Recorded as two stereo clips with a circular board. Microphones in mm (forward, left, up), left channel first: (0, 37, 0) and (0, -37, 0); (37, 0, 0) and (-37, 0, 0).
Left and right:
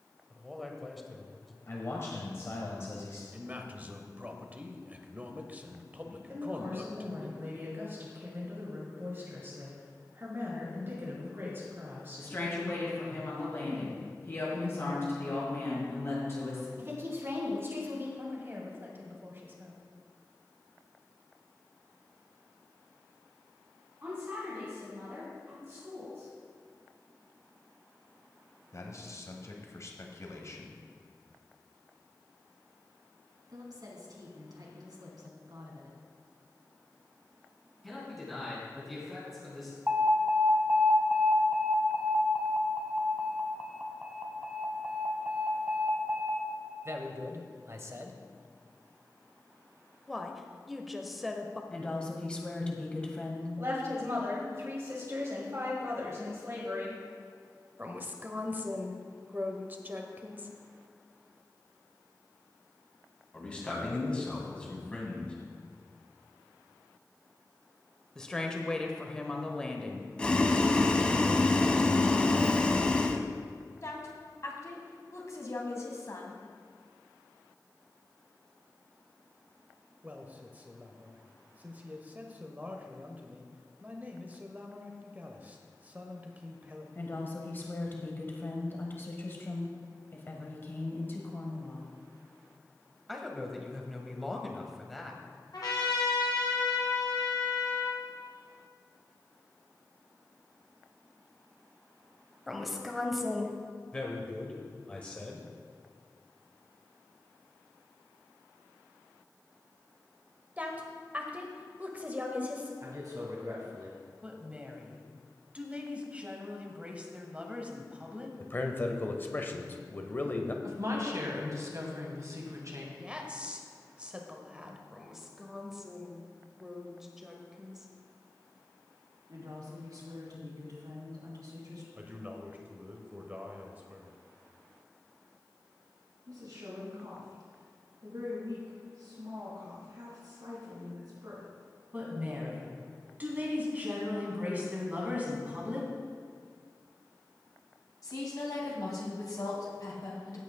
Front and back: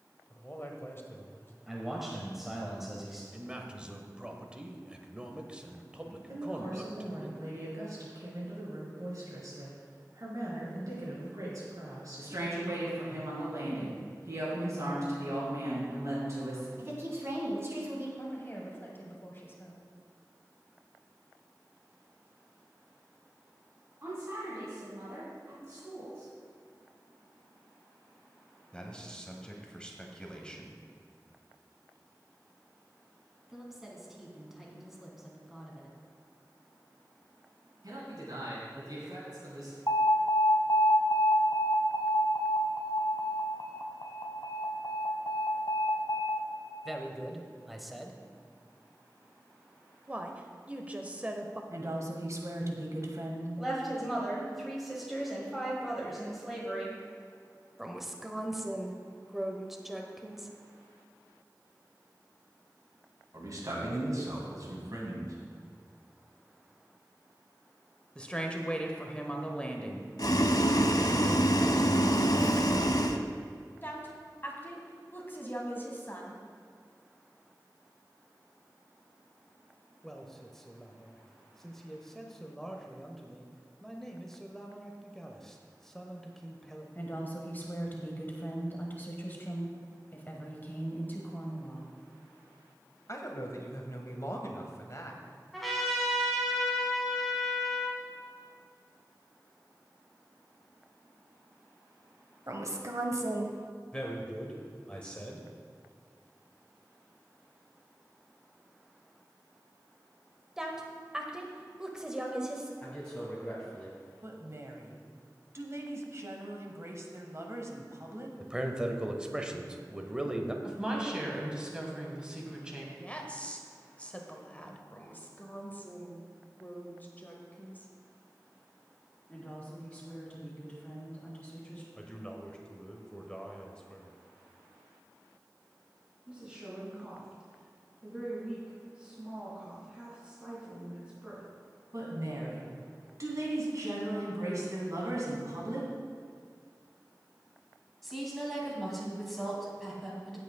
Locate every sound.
0.3 s a man speaking: straight ahead, 1.2 m
1.7 s a man speaking: 95° left, 1.3 m
3.3 s a man speaking: 125° right, 1.0 m
6.3 s a woman speaking: 145° right, 4 m
12.2 s a woman speaking: 140° left, 4.5 m
16.8 s a woman speaking: 135° right, 2.5 m
18.2 s a woman speaking: 45° right, 2 m
24.0 s a woman speaking: 140° right, 3 m
28.7 s a man speaking: 75° left, 1.5 m
33.5 s a woman speaking: 95° right, 2.5 m
37.8 s a man speaking: straight behind, 4 m
39.9 s an alarm: 15° right, 1.6 m
46.9 s a man speaking: 90° right, 1.1 m
50.1 s a woman speaking: straight behind, 1.0 m
51.7 s a woman speaking: 165° left, 1.5 m
53.6 s a woman speaking: 90° right, 1.7 m
57.8 s a woman speaking: 100° right, 1.0 m
63.3 s a man speaking: 160° left, 2.5 m
68.2 s a woman speaking: 35° left, 1.0 m
70.2 s boiling: 15° left, 0.7 m
73.8 s a woman speaking: 55° left, 1.9 m
80.0 s a man speaking: 75° right, 0.9 m
87.0 s a woman speaking: 50° left, 1.2 m
93.1 s a man speaking: straight ahead, 1.2 m
95.5 s a trumpet: 90° left, 2.5 m
102.5 s a woman speaking: straight behind, 1.3 m
103.9 s a man speaking: 45° left, 1.3 m
110.6 s a woman speaking: 115° right, 1.4 m
112.8 s a man speaking: 75° right, 2.0 m
114.2 s a woman speaking: 155° right, 1.5 m
118.4 s a man speaking: 115° left, 1.0 m
120.6 s a woman speaking: 105° right, 2.5 m
123.0 s a woman speaking: 40° right, 1.1 m
124.9 s a woman speaking: 15° right, 1.3 m
129.3 s a woman speaking: 75° right, 4 m
131.9 s a man speaking: 60° right, 1.0 m
136.3 s a woman speaking: 105° right, 4 m
141.9 s a woman speaking: 150° right, 3 m
148.0 s a woman speaking: 90° left, 2.5 m